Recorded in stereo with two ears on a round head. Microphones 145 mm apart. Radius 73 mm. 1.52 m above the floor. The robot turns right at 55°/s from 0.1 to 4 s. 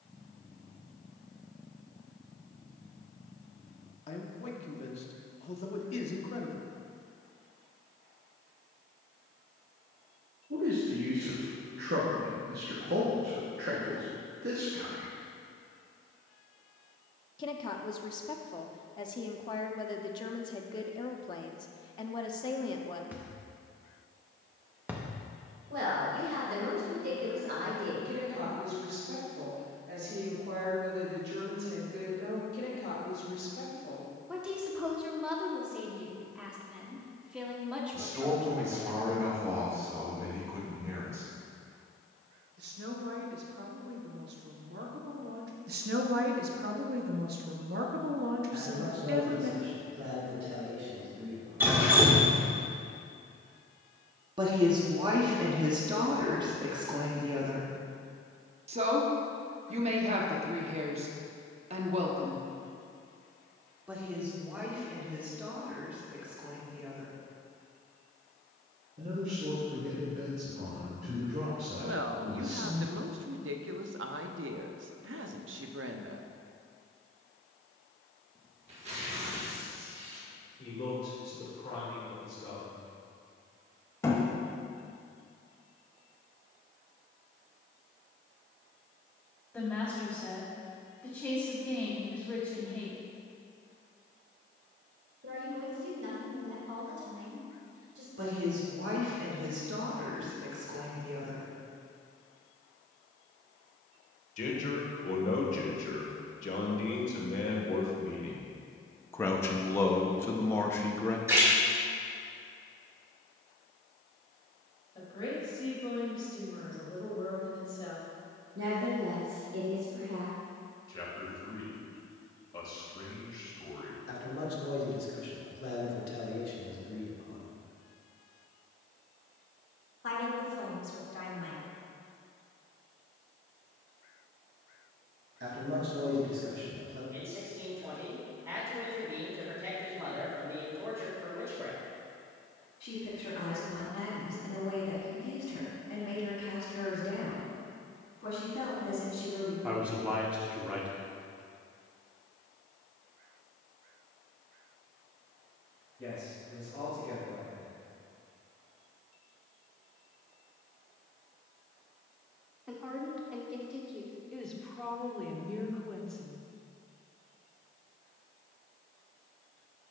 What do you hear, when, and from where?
4.1 s a man speaking: 40° left (ahead or behind), 1.0 m
10.5 s a man speaking: 65° right (ahead or behind), 1.0 m
17.4 s a woman speaking: 25° left (ahead or behind), 0.6 m
23.1 s a thud: 10° right (ahead or behind), 0.8 m
25.7 s a woman speaking: 65° right (ahead or behind), 2.0 m
28.1 s a woman speaking: 65° right (ahead or behind), 2 m
32.5 s a woman speaking: 60° left (ahead or behind), 2 m
34.3 s a woman speaking: 5° right (ahead or behind), 1.0 m
37.9 s a man speaking: 20° right (ahead or behind), 2.5 m
42.6 s a woman speaking: 75° right (ahead or behind), 1.1 m
45.7 s a woman speaking: 65° right (ahead or behind), 0.8 m
48.5 s a man speaking: 70° right (ahead or behind), 2.5 m
51.6 s dripping: 15° right (ahead or behind), 1.1 m
54.4 s a woman speaking: 30° right (ahead or behind), 0.8 m
58.7 s a woman speaking: 40° right (ahead or behind), 0.9 m
63.9 s a woman speaking: 10° right (ahead or behind), 1.7 m
69.0 s a man speaking: 45° right (ahead or behind), 1.5 m
71.8 s a woman speaking: 85° right, 0.6 m
78.3 s tearing paper: 40° right (ahead or behind), 1.3 m
80.6 s a man speaking: 40° left (ahead or behind), 2 m
84.0 s a thud: 20° left (ahead or behind), 1.6 m
89.5 s a woman speaking: 10° left (ahead or behind), 1.6 m
95.2 s a woman speaking: 85° right, 2.5 m
98.2 s a woman speaking: 85° right, 2 m
104.4 s a man speaking: 45° left (ahead or behind), 1.3 m
109.1 s a man speaking: 15° left (ahead or behind), 0.7 m
111.3 s a splash: 15° right (ahead or behind), 2 m
115.0 s a woman speaking: 30° left (ahead or behind), 2.5 m
118.5 s a woman speaking: 80° right, 1.2 m
120.9 s a man speaking: 25° left (ahead or behind), 2.0 m
124.1 s a man speaking: 70° left (ahead or behind), 1.9 m
130.0 s a woman speaking: 80° left, 2.5 m
135.4 s a man speaking: 75° right (ahead or behind), 2.5 m
137.1 s a man speaking: 20° right (ahead or behind), 2.5 m
142.8 s a woman speaking: 60° left (ahead or behind), 2 m
149.6 s a man speaking: 10° right (ahead or behind), 1.0 m
156.0 s a man speaking: 20° left (ahead or behind), 2.5 m
162.7 s a woman speaking: 5° right (ahead or behind), 0.9 m
164.3 s a woman speaking: 5° left (ahead or behind), 1.0 m